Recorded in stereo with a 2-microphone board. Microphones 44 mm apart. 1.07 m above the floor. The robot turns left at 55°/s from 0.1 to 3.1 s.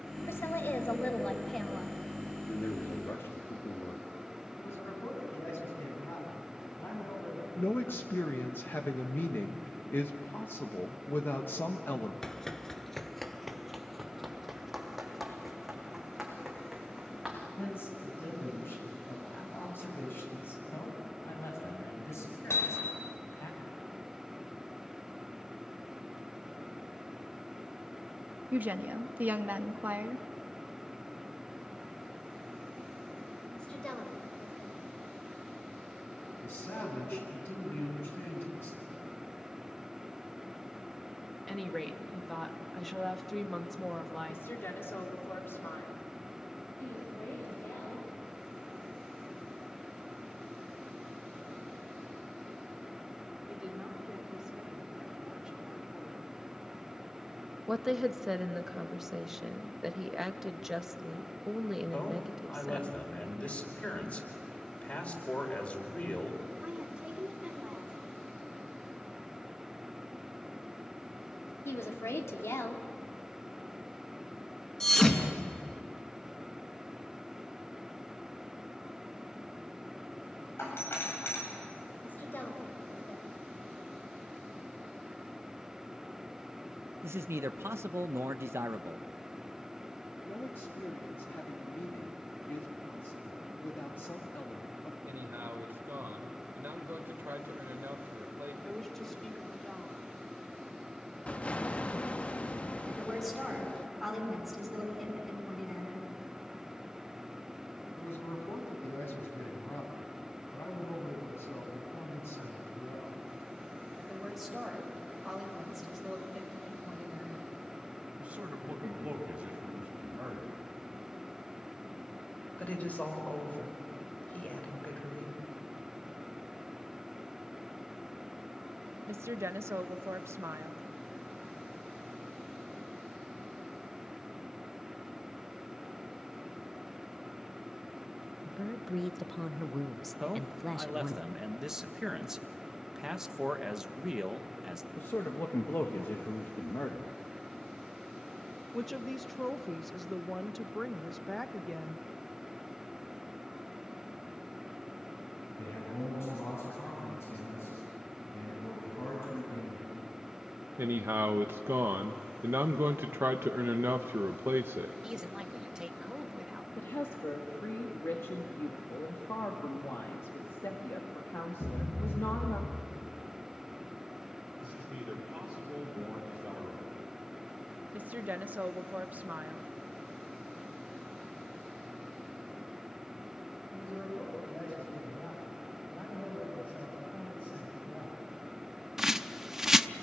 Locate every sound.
0.3 s a woman speaking: 80° left, 4.5 m; by 2.0 s 15° right, 4.5 m
2.5 s a man speaking: 135° left, 2 m; by 4.0 s 100° left, 2 m
4.6 s a man speaking: 70° left (ahead or behind), 8.5 m
7.5 s a man speaking: 55° left (ahead or behind), 1.5 m
12.2 s running footsteps: 15° left (ahead or behind), 1.1 m; by 17.4 s 5° right (ahead or behind), 7 m
17.6 s a man speaking: 55° left (ahead or behind), 7.5 m
20.7 s a man speaking: 85° left, 6.5 m
22.5 s hammering: 90° left, 4.5 m
28.5 s a woman speaking: 40° right (ahead or behind), 1.2 m
33.5 s a woman speaking: 20° left (ahead or behind), 3.5 m
36.4 s a man speaking: 65° left (ahead or behind), 7 m
41.5 s a woman speaking: 5° left (ahead or behind), 1.8 m
44.3 s a woman speaking: 60° left (ahead or behind), 3.5 m
46.8 s a woman speaking: 60° left (ahead or behind), 6 m
53.5 s a woman speaking: 15° right (ahead or behind), 3.5 m
57.7 s a woman speaking: 10° right (ahead or behind), 1.3 m
61.9 s a man speaking: 35° left (ahead or behind), 4.5 m
66.6 s a woman speaking: 25° right (ahead or behind), 2.5 m
71.7 s a woman speaking: 80° left, 3 m
74.8 s a thud: 15° left (ahead or behind), 3 m
80.6 s a doorbell: 65° left (ahead or behind), 9 m
82.0 s a woman speaking: 45° left (ahead or behind), 5 m
87.0 s a man speaking: 75° right (ahead or behind), 0.6 m
90.2 s a man speaking: 50° left (ahead or behind), 2 m
95.0 s a man speaking: 50° right (ahead or behind), 3.5 m
98.6 s a woman speaking: 10° left (ahead or behind), 3.5 m
101.3 s an explosion: 30° left (ahead or behind), 0.6 m
102.9 s a woman speaking: centre (ahead or behind), 8.5 m
108.0 s a man speaking: 65° left (ahead or behind), 7 m
114.0 s a woman speaking: centre (ahead or behind), 5.5 m
118.2 s a man speaking: 25° right (ahead or behind), 4.5 m
122.6 s a woman speaking: 35° left (ahead or behind), 4.5 m
129.1 s a woman speaking: 80° right, 0.7 m
138.4 s a woman speaking: centre (ahead or behind), 0.7 m
140.2 s a man speaking: 10° right (ahead or behind), 1.4 m
145.0 s a man speaking: 60° left (ahead or behind), 1.6 m
148.7 s a woman speaking: 5° left (ahead or behind), 0.7 m
155.6 s a man speaking: 70° left (ahead or behind), 8 m
160.8 s a man speaking: 60° right (ahead or behind), 0.9 m
165.0 s a man speaking: 15° right (ahead or behind), 1.8 m
166.8 s a woman speaking: 70° left (ahead or behind), 1.9 m
171.6 s a thud: 55° left (ahead or behind), 8.5 m
174.6 s a man speaking: centre (ahead or behind), 3.5 m
177.9 s a woman speaking: 40° right (ahead or behind), 1.1 m
183.7 s a man speaking: 25° left (ahead or behind), 5.5 m
189.0 s a bird: 10° right (ahead or behind), 0.7 m